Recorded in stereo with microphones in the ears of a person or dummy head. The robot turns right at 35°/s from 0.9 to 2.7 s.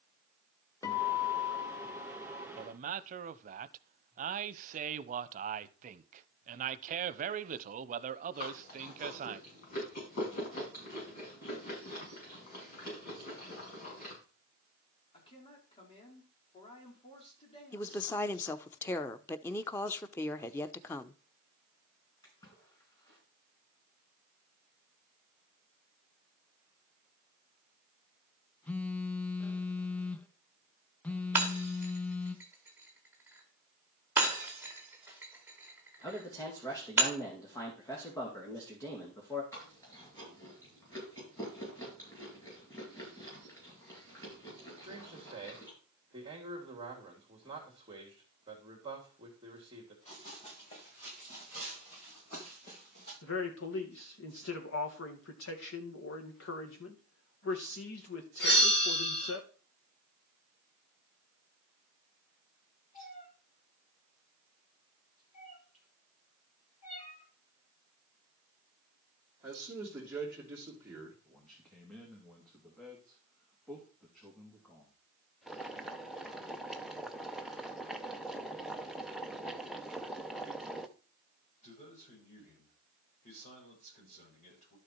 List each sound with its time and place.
0.8 s a guitar: 155° left, 2.0 m; by 2.5 s 150° right, 2.0 m
2.6 s a man speaking: 50° right (ahead or behind), 0.7 m; by 9.4 s 45° right (ahead or behind), 0.7 m
8.4 s chewing: 55° left (ahead or behind), 5 m
15.1 s a man speaking: 35° left (ahead or behind), 4.5 m
17.7 s a woman speaking: 15° left (ahead or behind), 0.8 m
22.2 s a splash: 25° left (ahead or behind), 6.5 m
28.7 s a phone buzzing: 10° left (ahead or behind), 0.7 m
31.4 s breaking glass: 10° right (ahead or behind), 1.8 m
36.0 s a man speaking: 20° left (ahead or behind), 2 m
39.5 s chewing: 25° left (ahead or behind), 6.5 m
44.8 s a man speaking: 25° right (ahead or behind), 3 m
50.0 s running footsteps: 40° left (ahead or behind), 6 m; by 53.1 s 60° left (ahead or behind), 7.5 m
53.2 s a man speaking: 75° left (ahead or behind), 2 m
58.4 s a bell: 70° left (ahead or behind), 3 m
62.9 s a cat meowing: 45° left (ahead or behind), 5.5 m
69.4 s a man speaking: 10° right (ahead or behind), 3 m
71.2 s a man speaking: 5° left (ahead or behind), 2.5 m
75.5 s boiling: centre (ahead or behind), 0.6 m
81.6 s a man speaking: 45° left (ahead or behind), 6 m